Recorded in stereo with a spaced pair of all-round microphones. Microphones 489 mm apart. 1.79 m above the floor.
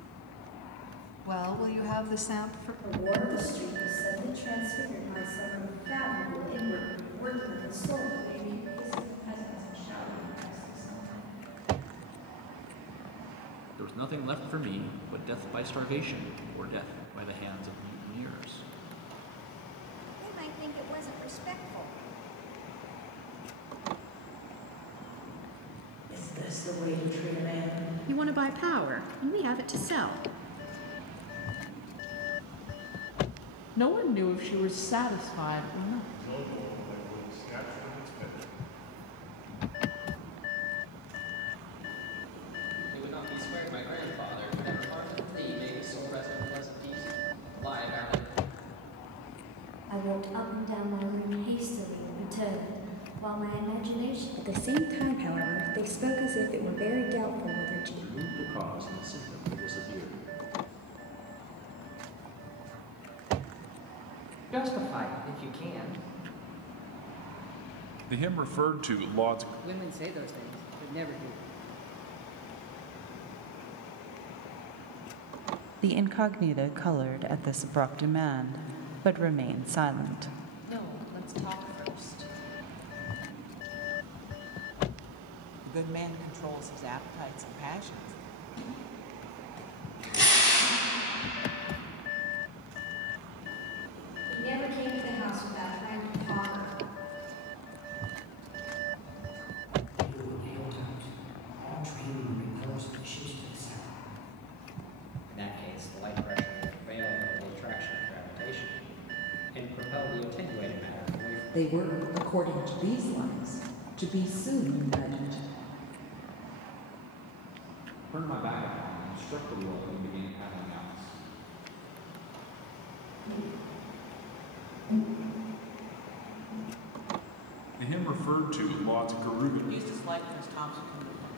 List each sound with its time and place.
1.2 s a woman speaking: 55° left (ahead or behind), 1.0 m; by 2.7 s 30° left (ahead or behind), 0.7 m
2.8 s a woman speaking: 20° left (ahead or behind), 4.5 m
8.2 s a woman speaking: 25° right (ahead or behind), 6 m
13.8 s a man speaking: 35° right (ahead or behind), 0.9 m
20.2 s a woman speaking: 45° right (ahead or behind), 1.0 m
26.1 s a woman speaking: 5° left (ahead or behind), 6 m
28.1 s a woman speaking: 30° right (ahead or behind), 0.6 m
33.8 s a woman speaking: 45° left (ahead or behind), 0.5 m
36.1 s a man speaking: 85° left, 1.9 m
42.9 s a man speaking: 80° right, 3 m
49.9 s a woman speaking: 45° right (ahead or behind), 2.5 m
54.4 s a woman speaking: 20° right (ahead or behind), 1.6 m
58.0 s a man speaking: 10° right (ahead or behind), 1.8 m
64.5 s a man speaking: centre (ahead or behind), 2.5 m
68.1 s a man speaking: 70° right (ahead or behind), 0.6 m
69.6 s a man speaking: 20° right (ahead or behind), 1.0 m
75.8 s a woman speaking: 70° right (ahead or behind), 0.5 m
80.7 s a woman speaking: 65° left (ahead or behind), 1.3 m
85.7 s a woman speaking: 55° right (ahead or behind), 0.7 m
88.6 s a splash: 45° left (ahead or behind), 4.5 m
94.3 s a woman speaking: 15° left (ahead or behind), 7.5 m
100.0 s a man speaking: 35° left (ahead or behind), 5 m
105.3 s a man speaking: 20° left (ahead or behind), 2.5 m
111.5 s a woman speaking: 20° left (ahead or behind), 1.6 m
118.1 s a man speaking: 15° right (ahead or behind), 1.7 m
123.2 s tapping: 55° right (ahead or behind), 4.5 m
127.8 s a man speaking: 45° left (ahead or behind), 1.5 m
129.7 s a woman speaking: 55° right (ahead or behind), 1.7 m